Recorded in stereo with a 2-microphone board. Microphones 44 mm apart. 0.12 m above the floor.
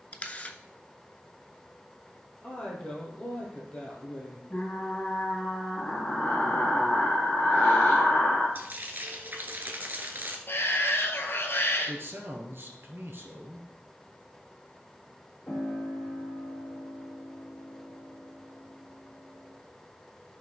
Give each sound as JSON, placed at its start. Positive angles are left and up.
{"t": 0.1, "sound": "a camera shutter", "side_deg": 30, "distance_m": 0.8}
{"t": 2.4, "sound": "a woman speaking", "side_deg": 25, "distance_m": 3.0}
{"t": 4.5, "sound": "frying", "side_deg": 35, "distance_m": 5.0}
{"t": 8.6, "sound": "frying", "side_deg": -45, "distance_m": 1.5}
{"t": 10.5, "sound": "a shout", "side_deg": 55, "distance_m": 1.9}
{"t": 11.9, "sound": "a man speaking", "side_deg": -55, "distance_m": 2.0}
{"t": 15.5, "sound": "a piano", "side_deg": 40, "distance_m": 4.0}